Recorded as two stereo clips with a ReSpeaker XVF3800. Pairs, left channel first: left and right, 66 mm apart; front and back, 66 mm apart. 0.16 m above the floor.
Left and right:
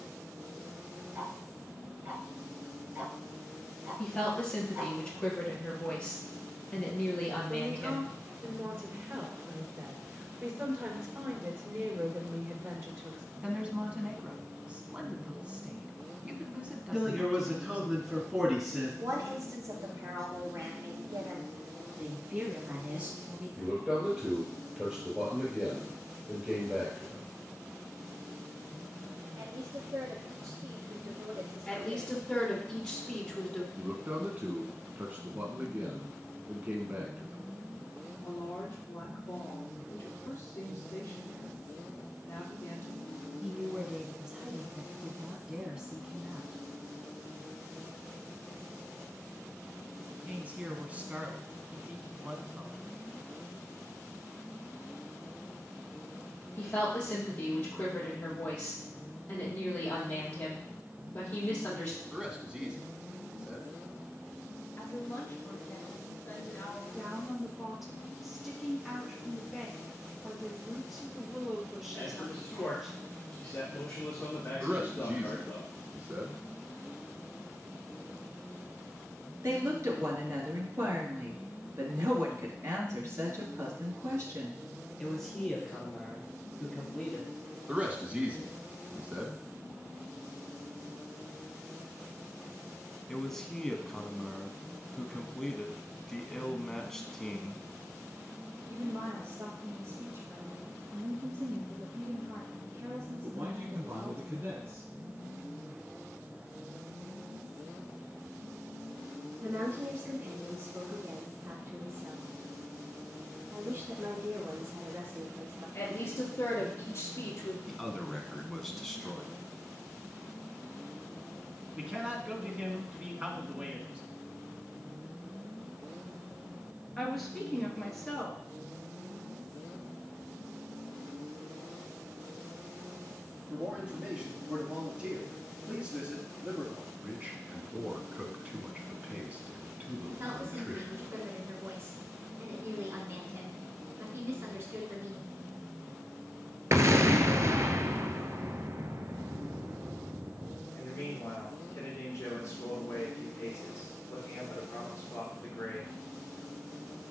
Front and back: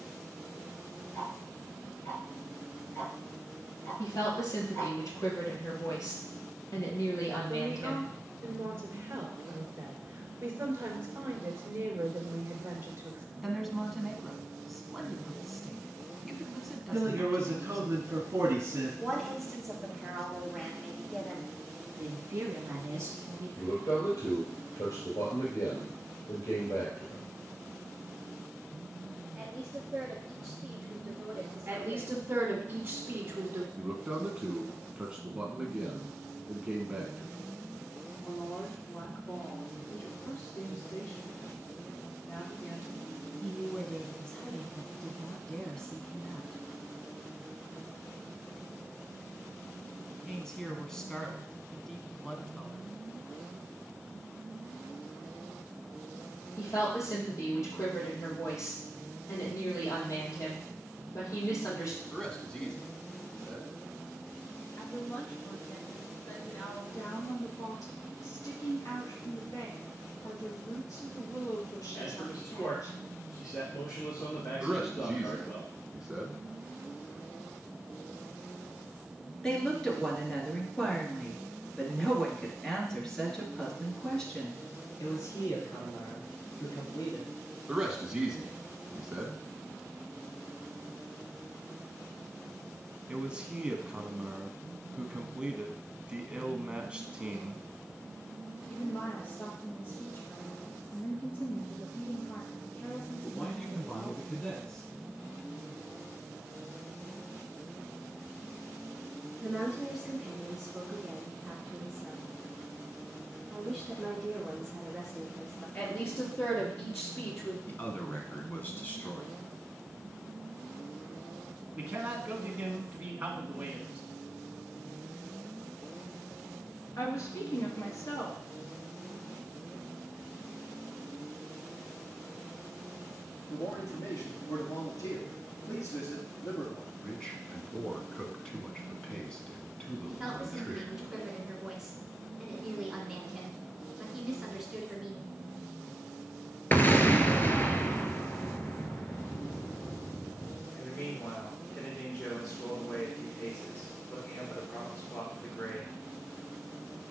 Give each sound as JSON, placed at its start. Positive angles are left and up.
{"t": 1.1, "sound": "ticking", "azimuth_deg": -40, "distance_m": 1.8}
{"t": 4.0, "sound": "a woman speaking", "azimuth_deg": 20, "distance_m": 3.0}
{"t": 7.5, "sound": "a woman speaking", "azimuth_deg": -130, "distance_m": 3.5}
{"t": 13.4, "sound": "a woman speaking", "azimuth_deg": -85, "distance_m": 1.2}
{"t": 16.9, "sound": "a man speaking", "azimuth_deg": -170, "distance_m": 2.0}
{"t": 19.0, "sound": "a woman speaking", "azimuth_deg": -85, "distance_m": 4.0}
{"t": 21.9, "sound": "a woman speaking", "azimuth_deg": -155, "distance_m": 2.5}
{"t": 23.6, "sound": "a man speaking", "azimuth_deg": -5, "distance_m": 4.5}
{"t": 29.4, "sound": "a woman speaking", "azimuth_deg": -95, "distance_m": 3.0}
{"t": 31.7, "sound": "a woman speaking", "azimuth_deg": 175, "distance_m": 1.7}
{"t": 33.8, "sound": "a man speaking", "azimuth_deg": -120, "distance_m": 1.3}
{"t": 38.2, "sound": "a woman speaking", "azimuth_deg": 40, "distance_m": 4.5}
{"t": 43.4, "sound": "a woman speaking", "azimuth_deg": -45, "distance_m": 1.0}
{"t": 50.1, "sound": "a man speaking", "azimuth_deg": -70, "distance_m": 1.3}
{"t": 56.6, "sound": "a woman speaking", "azimuth_deg": 30, "distance_m": 5.0}
{"t": 62.1, "sound": "a man speaking", "azimuth_deg": -50, "distance_m": 1.7}
{"t": 64.8, "sound": "a woman speaking", "azimuth_deg": 40, "distance_m": 2.5}
{"t": 66.9, "sound": "a woman speaking", "azimuth_deg": 0, "distance_m": 4.0}
{"t": 71.9, "sound": "a man speaking", "azimuth_deg": 20, "distance_m": 5.0}
{"t": 74.6, "sound": "a man speaking", "azimuth_deg": -110, "distance_m": 1.4}
{"t": 79.4, "sound": "a woman speaking", "azimuth_deg": -75, "distance_m": 2.5}
{"t": 85.0, "sound": "a man speaking", "azimuth_deg": 10, "distance_m": 4.0}
{"t": 87.7, "sound": "a man speaking", "azimuth_deg": -115, "distance_m": 1.5}
{"t": 93.1, "sound": "a man speaking", "azimuth_deg": 155, "distance_m": 1.0}
{"t": 98.7, "sound": "a woman speaking", "azimuth_deg": -55, "distance_m": 3.5}
{"t": 103.2, "sound": "a man speaking", "azimuth_deg": -70, "distance_m": 1.3}
{"t": 109.4, "sound": "a woman speaking", "azimuth_deg": -95, "distance_m": 2.0}
{"t": 115.8, "sound": "a woman speaking", "azimuth_deg": 45, "distance_m": 3.5}
{"t": 117.7, "sound": "a man speaking", "azimuth_deg": 5, "distance_m": 1.3}
{"t": 121.8, "sound": "a man speaking", "azimuth_deg": -140, "distance_m": 1.7}
{"t": 127.0, "sound": "a woman speaking", "azimuth_deg": 5, "distance_m": 2.5}
{"t": 133.5, "sound": "a man speaking", "azimuth_deg": -20, "distance_m": 3.5}
{"t": 137.0, "sound": "a man speaking", "azimuth_deg": -60, "distance_m": 1.6}
{"t": 140.1, "sound": "a woman speaking", "azimuth_deg": -100, "distance_m": 2.5}
{"t": 146.7, "sound": "an explosion", "azimuth_deg": -55, "distance_m": 0.7}
{"t": 150.7, "sound": "a man speaking", "azimuth_deg": 45, "distance_m": 5.0}